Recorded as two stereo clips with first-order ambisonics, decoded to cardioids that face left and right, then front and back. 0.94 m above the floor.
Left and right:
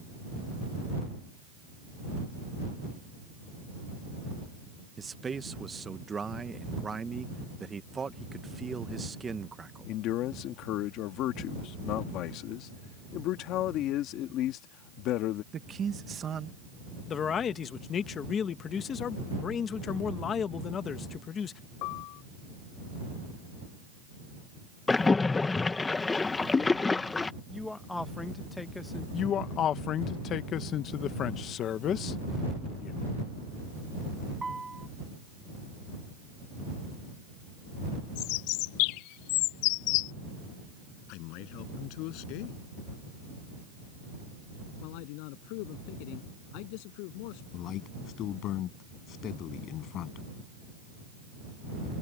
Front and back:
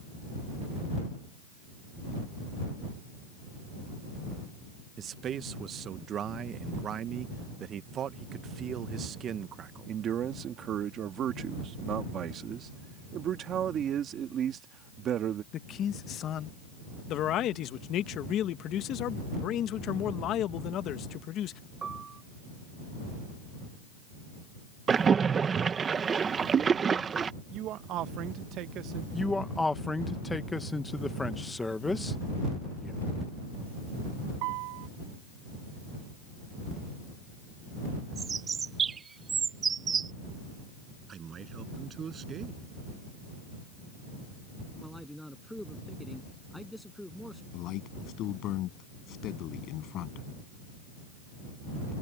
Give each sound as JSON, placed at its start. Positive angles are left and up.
{"t": 5.0, "sound": "a man speaking", "azimuth_deg": -150}
{"t": 9.9, "sound": "a man speaking", "azimuth_deg": 125}
{"t": 15.5, "sound": "a man speaking", "azimuth_deg": -40}
{"t": 17.1, "sound": "a man speaking", "azimuth_deg": 35}
{"t": 21.8, "sound": "a piano", "azimuth_deg": 110}
{"t": 24.9, "sound": "a splash", "azimuth_deg": 150}
{"t": 27.5, "sound": "a man speaking", "azimuth_deg": 170}
{"t": 29.1, "sound": "a man speaking", "azimuth_deg": 75}
{"t": 34.4, "sound": "a piano", "azimuth_deg": -170}
{"t": 38.1, "sound": "a bird", "azimuth_deg": 110}
{"t": 41.1, "sound": "a man speaking", "azimuth_deg": 115}
{"t": 44.8, "sound": "a man speaking", "azimuth_deg": 90}
{"t": 47.5, "sound": "a man speaking", "azimuth_deg": 45}